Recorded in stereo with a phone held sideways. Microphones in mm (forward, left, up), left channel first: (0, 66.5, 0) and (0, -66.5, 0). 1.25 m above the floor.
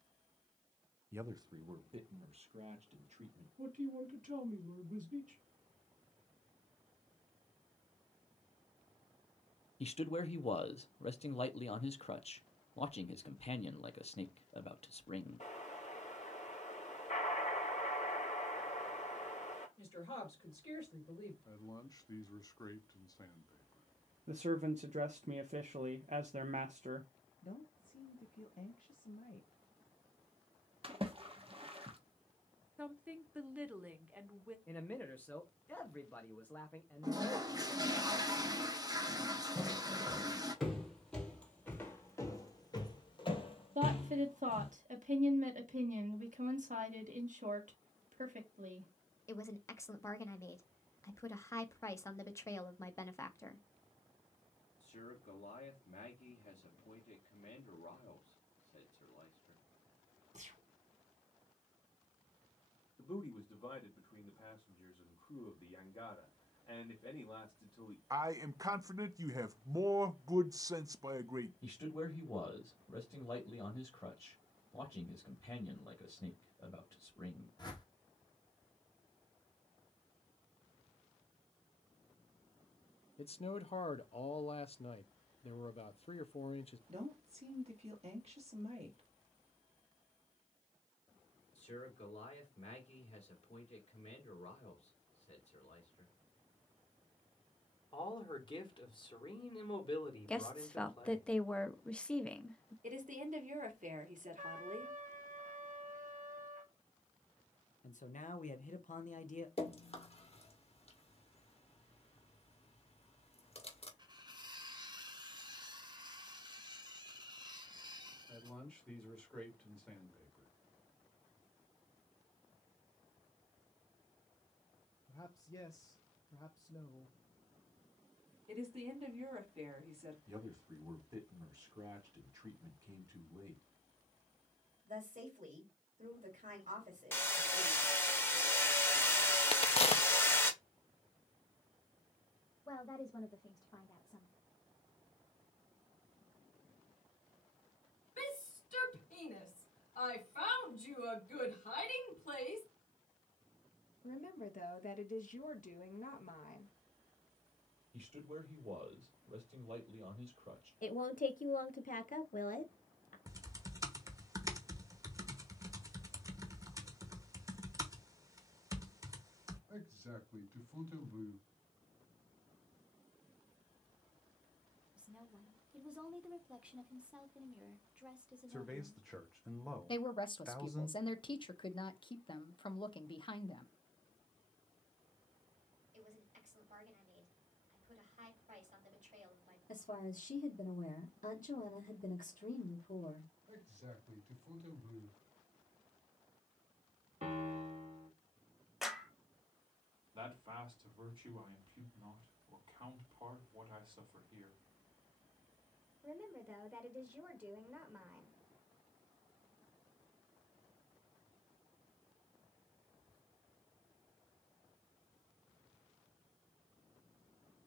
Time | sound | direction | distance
1.1 | a man speaking | 15° right (ahead or behind) | 0.5 m
3.6 | a man speaking | 75° right (ahead or behind) | 2.5 m
9.8 | a man speaking | 50° left (ahead or behind) | 0.7 m
15.4 | an explosion | 60° left (ahead or behind) | 2.5 m
19.8 | a woman speaking | 45° left (ahead or behind) | 3 m
21.4 | a man speaking | 30° left (ahead or behind) | 0.9 m
24.3 | a man speaking | 60° right (ahead or behind) | 0.6 m
27.4 | a woman speaking | 80° left | 0.7 m
30.8 | a splash | 45° right (ahead or behind) | 1.1 m
32.8 | a woman speaking | 10° right (ahead or behind) | 0.9 m
34.7 | a man speaking | 15° left (ahead or behind) | 0.7 m
37.0 | a toilet flushing | 30° right (ahead or behind) | 0.8 m
39.5 | footsteps | 10° right (ahead or behind) | 2.5 m
43.8 | a woman speaking | 70° right (ahead or behind) | 1.4 m
49.3 | a woman speaking | 20° left (ahead or behind) | 0.9 m
54.8 | a man speaking | 75° left (ahead or behind) | 1.4 m
60.3 | a gunshot | 65° right (ahead or behind) | 1.4 m
63.0 | a man speaking | 35° left (ahead or behind) | 1.2 m
68.1 | a man speaking | 25° right (ahead or behind) | 0.5 m
71.6 | a man speaking | 20° left (ahead or behind) | 1.6 m
77.6 | a whoosh | 30° left (ahead or behind) | 1.3 m
83.2 | a man speaking | 50° left (ahead or behind) | 0.6 m
86.9 | a woman speaking | 50° right (ahead or behind) | 2 m
91.5 | a man speaking | 55° left (ahead or behind) | 3 m
97.9 | a man speaking | 35° left (ahead or behind) | 1.7 m
100.3 | a woman speaking | 10° left (ahead or behind) | 0.7 m
102.8 | a woman speaking | 75° right (ahead or behind) | 1.5 m
104.4 | a trumpet | 75° right (ahead or behind) | 1.2 m
107.8 | a man speaking | 70° left (ahead or behind) | 0.7 m
109.6 | dripping | 50° left (ahead or behind) | 1.4 m
114.0 | cutlery clinking | 35° right (ahead or behind) | 0.8 m
118.3 | a man speaking | 5° left (ahead or behind) | 1.6 m
125.1 | a man speaking | 25° left (ahead or behind) | 0.7 m
128.5 | a woman speaking | 50° right (ahead or behind) | 2 m
130.3 | a man speaking | 25° right (ahead or behind) | 2.5 m
134.8 | a woman speaking | 65° right (ahead or behind) | 2.5 m
137.1 | hammering | 15° left (ahead or behind) | 0.9 m
139.5 | a crack | 50° left (ahead or behind) | 0.6 m
142.7 | a woman speaking | 25° left (ahead or behind) | 0.8 m
148.2 | a shout | 75° left (ahead or behind) | 3 m
154.0 | a woman speaking | 80° left | 1.1 m
157.9 | a man speaking | 50° right (ahead or behind) | 3 m
160.8 | a woman speaking | 80° left | 0.8 m
163.3 | typing on a keyboard | 25° right (ahead or behind) | 0.9 m
169.7 | a man speaking | 25° right (ahead or behind) | 2.5 m
175.0 | a woman speaking | 10° right (ahead or behind) | 0.9 m
178.5 | a man speaking | centre (ahead or behind) | 0.8 m
179.9 | a woman speaking | 35° left (ahead or behind) | 0.8 m
185.9 | a woman speaking | 65° right (ahead or behind) | 3 m
189.7 | a woman speaking | 75° left (ahead or behind) | 1.6 m
193.5 | a man speaking | 55° right (ahead or behind) | 3 m
197.2 | a piano | 60° right (ahead or behind) | 1.9 m
198.8 | a clap | centre (ahead or behind) | 0.9 m
200.1 | a man speaking | 40° right (ahead or behind) | 3 m
206.0 | a woman speaking | 10° right (ahead or behind) | 1.0 m
212.9 | whispering | 40° right (ahead or behind) | 3.5 m